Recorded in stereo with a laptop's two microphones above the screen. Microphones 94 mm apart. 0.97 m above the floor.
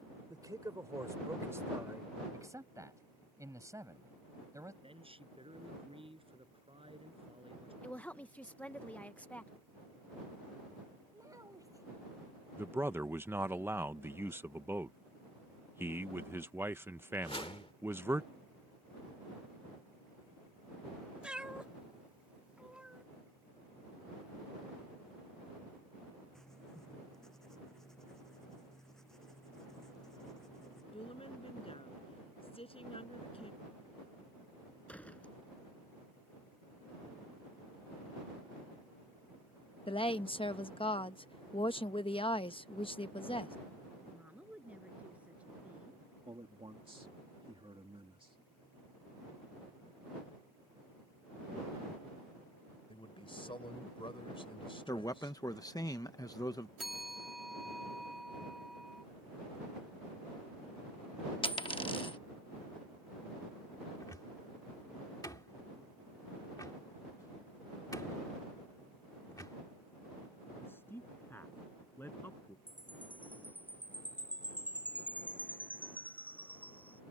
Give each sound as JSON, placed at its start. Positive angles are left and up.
{"t": 0.3, "sound": "a man speaking", "side_deg": -40}
{"t": 2.3, "sound": "a man speaking", "side_deg": -35}
{"t": 4.8, "sound": "a man speaking", "side_deg": -75}
{"t": 7.8, "sound": "a woman speaking", "side_deg": 15}
{"t": 11.1, "sound": "a child speaking", "side_deg": -35}
{"t": 12.6, "sound": "a man speaking", "side_deg": -25}
{"t": 17.2, "sound": "a whoosh", "side_deg": 80}
{"t": 21.2, "sound": "a cat meowing", "side_deg": -10}
{"t": 26.4, "sound": "writing", "side_deg": 5}
{"t": 30.9, "sound": "a woman speaking", "side_deg": 85}
{"t": 34.9, "sound": "a door slam", "side_deg": 15}
{"t": 39.9, "sound": "a woman speaking", "side_deg": 70}
{"t": 44.1, "sound": "a woman speaking", "side_deg": -15}
{"t": 46.2, "sound": "a man speaking", "side_deg": -70}
{"t": 52.9, "sound": "a man speaking", "side_deg": 70}
{"t": 54.9, "sound": "a man speaking", "side_deg": 40}
{"t": 56.8, "sound": "a bell", "side_deg": 0}
{"t": 61.4, "sound": "a dropped coin", "side_deg": 70}
{"t": 64.0, "sound": "a cupboard door", "side_deg": 40}
{"t": 70.6, "sound": "a man speaking", "side_deg": 25}
{"t": 72.7, "sound": "a chime", "side_deg": 15}